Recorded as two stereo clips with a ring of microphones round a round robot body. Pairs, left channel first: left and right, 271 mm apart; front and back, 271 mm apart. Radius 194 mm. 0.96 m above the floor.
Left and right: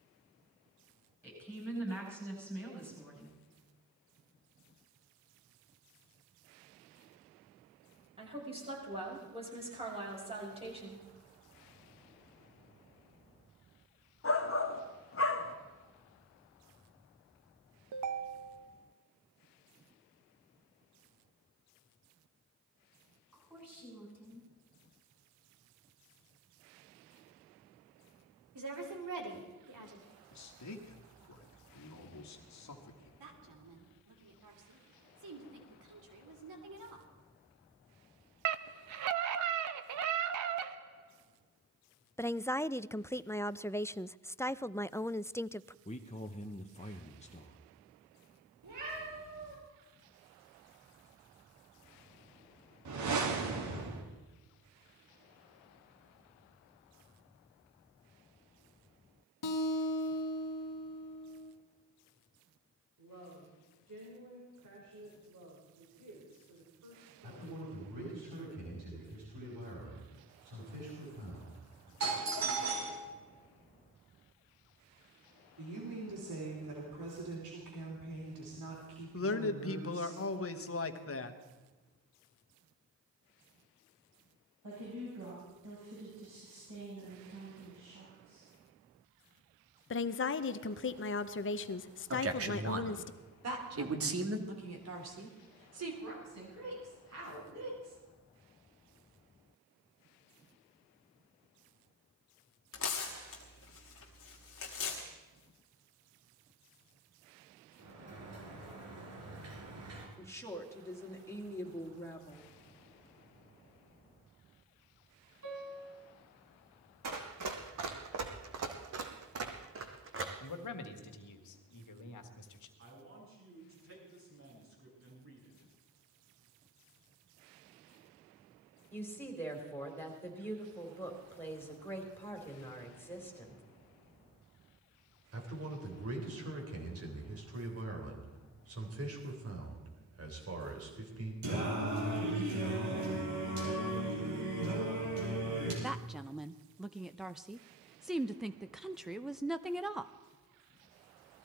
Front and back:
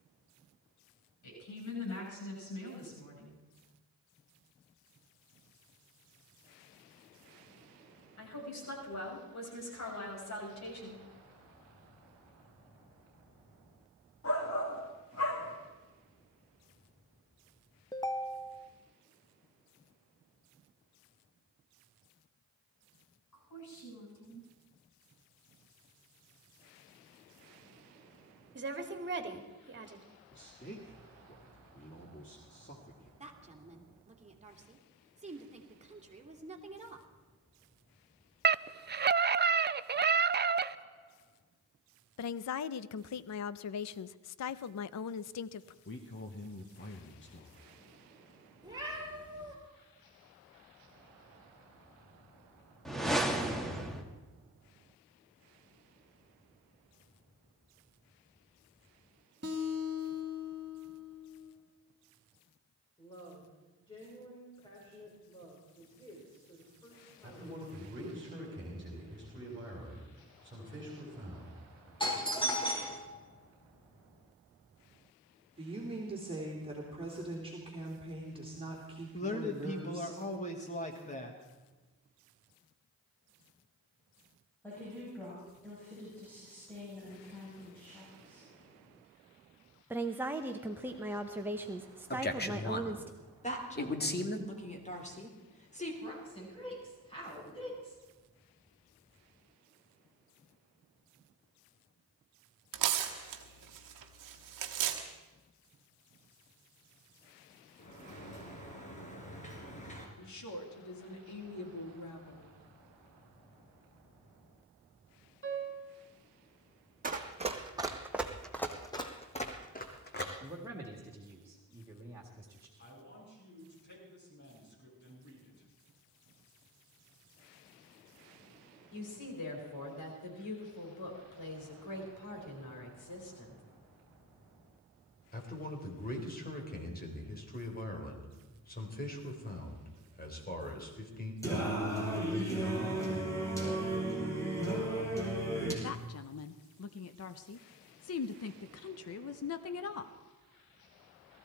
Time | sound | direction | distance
1.2 | a woman speaking | 10° right | 10 m
8.2 | a woman speaking | 20° right | 6.5 m
14.2 | a shout | 50° left | 1.5 m
17.9 | a ringtone | 75° right | 0.8 m
23.3 | a woman speaking | 5° right | 9 m
28.6 | a woman speaking | 130° right | 2.5 m
30.3 | a man speaking | 70° left | 1.4 m
33.2 | a woman speaking | 115° right | 3 m
38.5 | a scream | 120° right | 0.7 m
42.2 | a woman speaking | 10° left | 0.5 m
45.9 | a man speaking | 30° left | 1.0 m
48.6 | a cat meowing | 105° right | 6 m
52.9 | a whoosh | 90° right | 2 m
59.4 | a guitar | 115° left | 0.8 m
63.0 | a woman speaking | 75° right | 4.5 m
67.2 | a man speaking | 105° right | 5 m
72.0 | a doorbell | 70° right | 5 m
75.6 | a woman speaking | 110° right | 3.5 m
79.1 | a man speaking | 65° left | 1.3 m
84.6 | a woman speaking | 85° right | 8 m
89.9 | a woman speaking | 100° left | 0.6 m
92.1 | a man speaking | 55° right | 2 m
93.4 | a woman speaking | 65° right | 4 m
96.0 | a woman speaking | 70° right | 9 m
102.7 | tearing paper | 150° left | 1.1 m
107.8 | a sliding door | 65° right | 3.5 m
110.2 | a woman speaking | 10° left | 2.5 m
115.4 | a piano | 135° right | 3 m
117.0 | running footsteps | 125° right | 2 m
120.4 | a man speaking | 95° left | 1.7 m
122.8 | a man speaking | 50° right | 9 m
128.9 | a woman speaking | 10° left | 4 m
135.3 | a man speaking | 55° right | 4 m
141.4 | singing | 80° right | 5 m
145.8 | a woman speaking | straight ahead | 0.7 m